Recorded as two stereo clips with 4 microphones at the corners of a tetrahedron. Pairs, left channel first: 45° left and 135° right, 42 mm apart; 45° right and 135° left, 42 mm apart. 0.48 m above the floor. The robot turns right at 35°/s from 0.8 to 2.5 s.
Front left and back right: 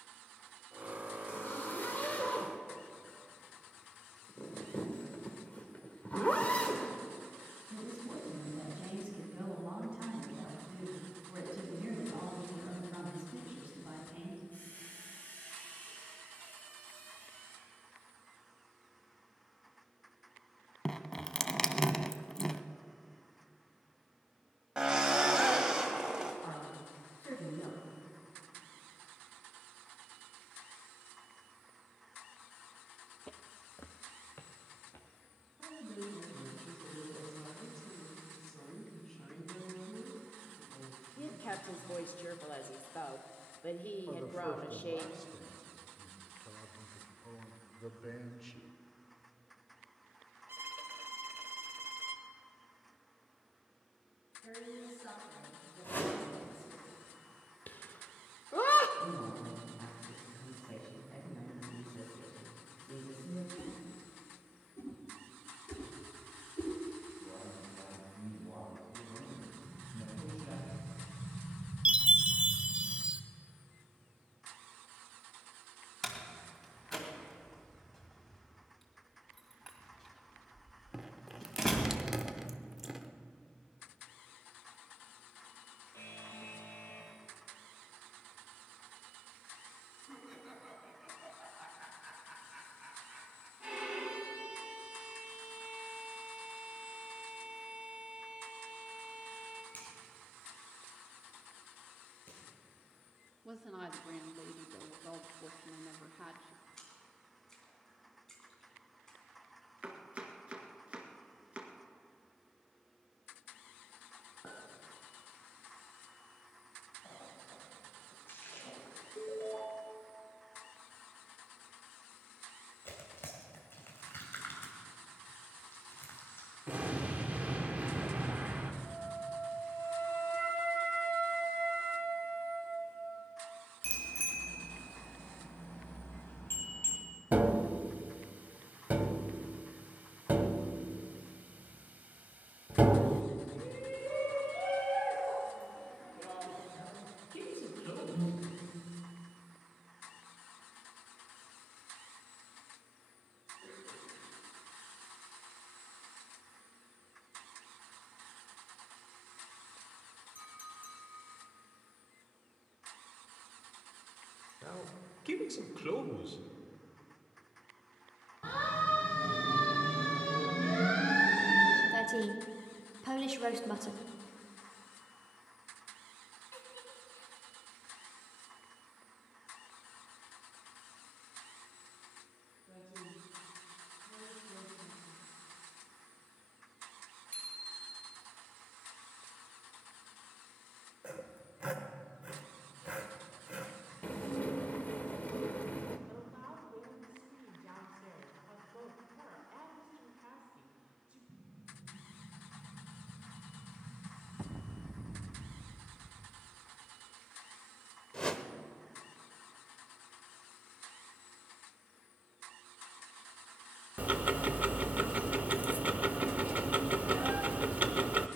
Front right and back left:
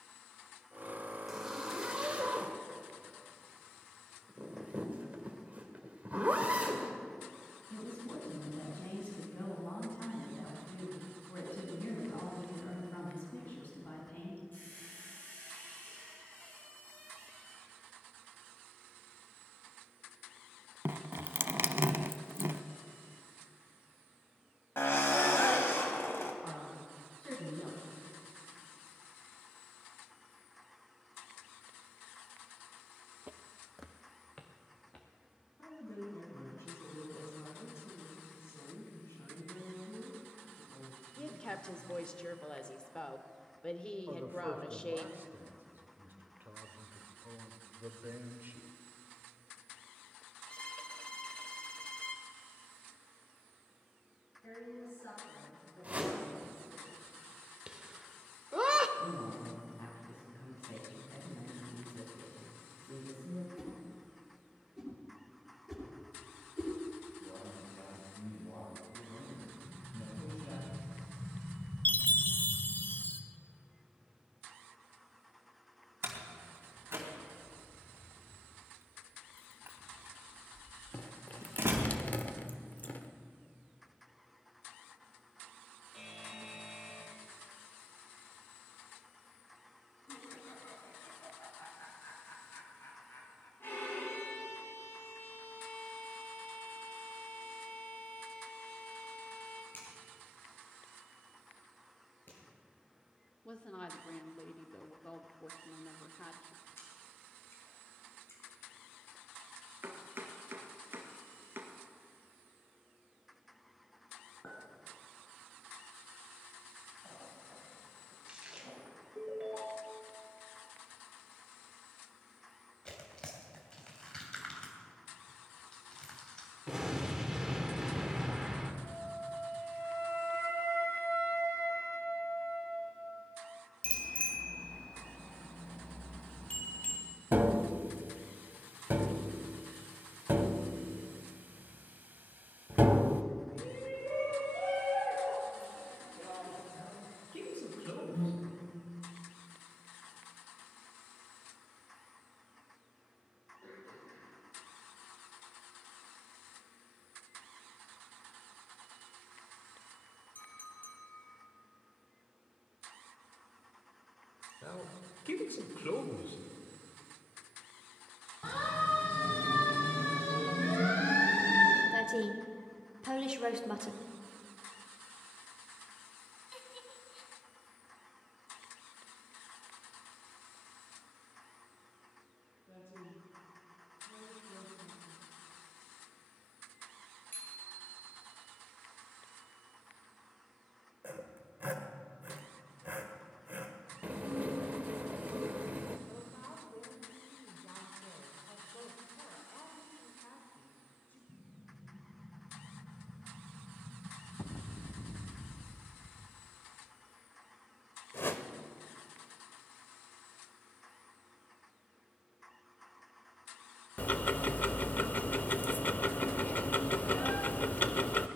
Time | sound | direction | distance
1.3 | a zipper | 45° left | 2 m
7.7 | a woman speaking | 75° right | 3.5 m
14.5 | a squeak | 5° right | 7 m
20.9 | dripping | 120° left | 0.6 m
24.8 | a drill | 65° right | 1.9 m
26.4 | a man speaking | 20° left | 4.5 m
33.3 | footsteps | 110° left | 0.6 m
35.6 | a woman speaking | 35° right | 3.5 m
41.2 | a woman speaking | 15° left | 1.0 m
44.1 | a man speaking | 130° left | 1.3 m
50.5 | a violin | 105° right | 1.1 m
54.4 | a woman speaking | 50° right | 7 m
55.8 | a whoosh | 75° left | 4 m
57.7 | laughter | 70° left | 1.1 m
59.0 | a man speaking | 25° right | 4 m
63.6 | a whoosh | 45° left | 7.5 m
67.2 | a man speaking | 80° right | 6 m
69.7 | an explosion | 25° left | 1.1 m
71.8 | a chime | 80° right | 0.8 m
76.0 | a door slam | 125° left | 2.5 m
80.9 | dripping | 60° right | 1.0 m
85.9 | a buzzer | 45° left | 3.5 m
90.1 | laughter | 55° right | 4 m
93.6 | a violin | 70° right | 3.5 m
99.7 | a finger snap | 5° right | 5.5 m
103.5 | a woman speaking | 60° right | 0.8 m
106.8 | a splash | 35° right | 3.5 m
109.8 | chopping | 165° left | 1.8 m
114.4 | a clink | 5° right | 3.5 m
117.0 | a splash | 65° left | 3.5 m
119.2 | a ringtone | 65° left | 3.5 m
122.8 | tearing paper | 25° left | 2.5 m
126.7 | an explosion | 155° right | 1.5 m
128.8 | a flute | 25° right | 8 m
133.8 | a bicycle bell | 15° left | 2.5 m
137.3 | tapping | 175° left | 0.8 m
143.5 | a shout | 15° right | 8 m
146.7 | a man speaking | 5° left | 5.5 m
148.1 | a piano | 75° right | 5.5 m
153.6 | throat clearing | 60° right | 7.5 m
160.3 | a clink | 90° right | 3 m
164.6 | a man speaking | 55° right | 1.5 m
168.4 | a siren | 5° left | 3.5 m
171.9 | a woman speaking | 165° left | 1.3 m
176.5 | a giggle | 50° left | 1.3 m
182.7 | a woman speaking | 15° right | 5.5 m
187.3 | a bicycle bell | 10° right | 3 m
191.0 | sawing | 165° left | 1.6 m
194.0 | dishes clattering | 90° left | 0.9 m
196.1 | a woman speaking | 80° right | 2 m
201.3 | an explosion | 80° right | 0.7 m
208.1 | a whoosh | 25° right | 0.9 m
214.0 | ticking | 85° right | 0.5 m